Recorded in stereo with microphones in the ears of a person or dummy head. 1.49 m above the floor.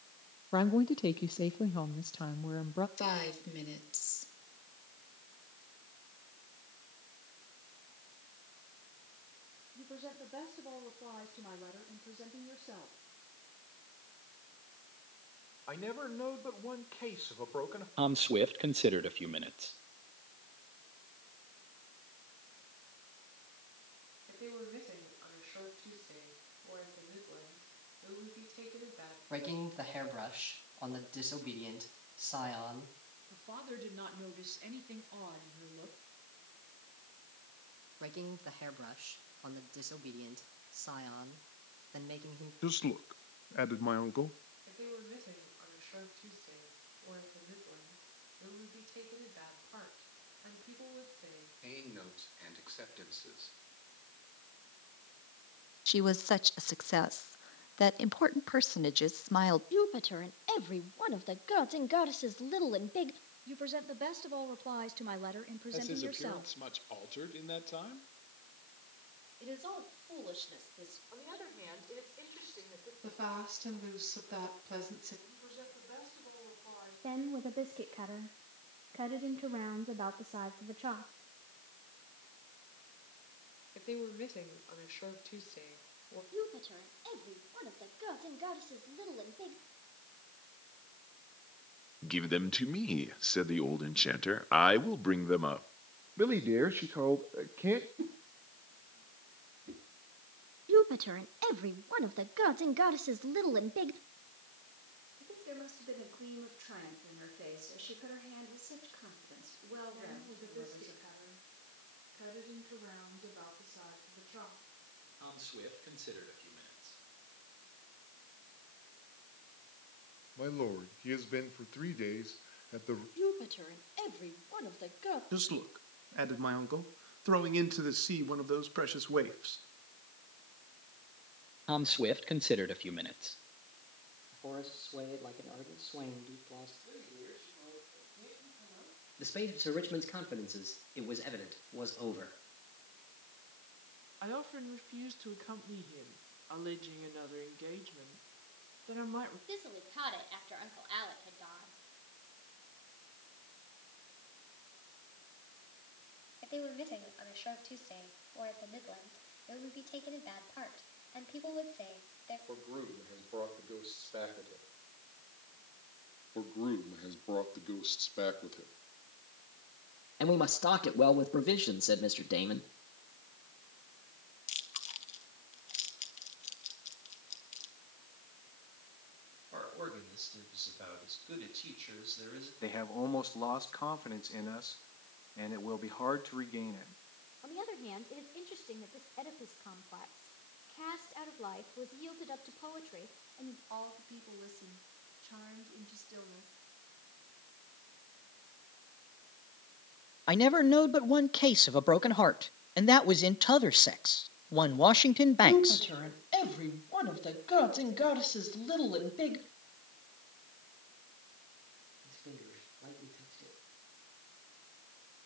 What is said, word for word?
For I'm going to take you safely home this time where umbrella... Five minutes. You present the best of all replies to my letter in presenting yourself. I never knowed but one case of a broken... Tom Swift considered a few minutes. If they were missing on a short Tuesday or at the Midland, it would be taken aback. Breaking the hairbrush on the disobedient scion. The father did not notice anything odd in her look. Breaking the hairbrush on the disobedient scion, then making him... Just look, added my uncle. If they were missing on a sharp Tuesday or at the Midland, it would be taken in bad part, and people would say... Paying notes and acceptances. She was such a success that important personages smiled. Jupiter and every one of the gods and goddesses, little and big. You present the best of all replies to my letter in presenting yourself. Has his appearance much altered in that time? It is all foolishness, this. On the other hand, it is interesting that this... The fast and loose of that pleasant city. You present the best of all replies. Then, with a biscuit cutter, cut it into rounds about the size of a chalk. If they were missing on a short Tuesday, or... Jupiter and every one of the gods and goddesses, little and big. Give them to me, said the old enchanter. I will bring them up. Billy, dear, she called, uh, can't... Jupiter and every one of the gods and goddesses, little and big. I think there must have been a gleam of triumph in her face as she put her hand with such confidence. Well then, with a biscuit cutter, cut it into rounds about the size of a chalk. Tom Swift considered a few minutes. My lord, he has been for three days at the... Jupiter and every one of the gods... Just look, added my uncle, throwing into the sea one of those precious waifs. Tom Swift considered a few minutes. The forest swayed like an ardent swain deep lost. The spate of Sir Richmond's confidences, it was evident, was over. I often refused to accompany him, alleging another engagement. That I might... Cicely caught it after Uncle Alec had gone. If they were missing on a sharp Tuesday or at the Midland, it would be taken in bad part, and people would say that... For Groom has brought the ghosts back with him. For Groom has brought the ghosts back with him. And we must stock it well with provisions, said Mister Damon. Our organist is about as good a teacher as there is. They have almost lost confidence in us, and it will be hard to regain it. On the other hand, it is interesting that this Oedipus complex, cast out of life, was yielded up to poetry, and all the people listened, charmed into stillness. I never knowed but one case of a broken heart, and that was in t'other sex, one Washington Banks. Jupiter and every one of the gods and goddesses, little and big. His fingers lightly touched it.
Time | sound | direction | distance
0.5 | a woman speaking | 20° left (ahead or behind) | 0.6 m
3.0 | a woman speaking | 45° left (ahead or behind) | 2.5 m
9.8 | a woman speaking | 5° right (ahead or behind) | 3.5 m
15.7 | a man speaking | 5° left (ahead or behind) | 2 m
18.0 | a man speaking | 35° right (ahead or behind) | 0.7 m
24.3 | a woman speaking | 70° right (ahead or behind) | 7.5 m
29.3 | a man speaking | 5° right (ahead or behind) | 8.5 m
33.3 | a woman speaking | 50° right (ahead or behind) | 4.5 m
38.0 | a man speaking | 80° right | 1.8 m
42.6 | a man speaking | 50° left (ahead or behind) | 0.7 m
44.7 | a woman speaking | 75° right (ahead or behind) | 7.5 m
51.6 | a man speaking | centre (ahead or behind) | 6 m
55.9 | a woman speaking | 60° left (ahead or behind) | 0.5 m
59.7 | a woman speaking | 40° left (ahead or behind) | 0.8 m
63.5 | a woman speaking | 45° right (ahead or behind) | 1.4 m
65.7 | a man speaking | 45° left (ahead or behind) | 2.5 m
69.4 | a woman speaking | 30° right (ahead or behind) | 5.5 m
71.1 | a woman speaking | 15° right (ahead or behind) | 4.5 m
73.0 | a woman speaking | 50° right (ahead or behind) | 7.5 m
75.2 | a woman speaking | 80° right | 9 m
77.0 | a woman speaking | 40° right (ahead or behind) | 1.5 m
83.8 | a woman speaking | 45° left (ahead or behind) | 2.5 m
86.3 | a woman speaking | 20° right (ahead or behind) | 4 m
92.0 | a man speaking | 5° left (ahead or behind) | 0.9 m
96.2 | a man speaking | 15° right (ahead or behind) | 0.7 m
98.0 | a whoosh | 40° right (ahead or behind) | 3.5 m
100.7 | a woman speaking | 75° right (ahead or behind) | 1.0 m
105.2 | a woman speaking | 70° right (ahead or behind) | 5.5 m
109.9 | a woman speaking | 75° right (ahead or behind) | 4 m
115.2 | a man speaking | 85° right | 5.5 m
120.4 | a man speaking | 50° left (ahead or behind) | 1.3 m
123.2 | a woman speaking | 40° left (ahead or behind) | 2.5 m
125.3 | a man speaking | 80° right | 1.6 m
131.7 | a man speaking | centre (ahead or behind) | 0.7 m
134.3 | a man speaking | 10° right (ahead or behind) | 3 m
136.8 | a man speaking | 30° right (ahead or behind) | 8.5 m
139.2 | a man speaking | 15° left (ahead or behind) | 3 m
144.2 | a woman speaking | 70° right (ahead or behind) | 2 m
149.5 | a woman speaking | 25° right (ahead or behind) | 4 m
156.4 | a woman speaking | 25° left (ahead or behind) | 7.5 m
162.5 | a man speaking | 30° right (ahead or behind) | 4.5 m
166.3 | a man speaking | 30° left (ahead or behind) | 2.5 m
170.2 | a man speaking | 70° left (ahead or behind) | 1.1 m
174.5 | chewing | 35° left (ahead or behind) | 0.7 m
179.5 | a man speaking | 35° right (ahead or behind) | 7 m
182.6 | a man speaking | 15° left (ahead or behind) | 1.2 m
187.4 | a woman speaking | 20° left (ahead or behind) | 1.6 m
193.7 | a woman speaking | 70° right (ahead or behind) | 3.5 m
200.3 | a man speaking | 30° left (ahead or behind) | 0.6 m
205.4 | a woman speaking | 30° left (ahead or behind) | 4.5 m
212.0 | a man speaking | 65° right (ahead or behind) | 7 m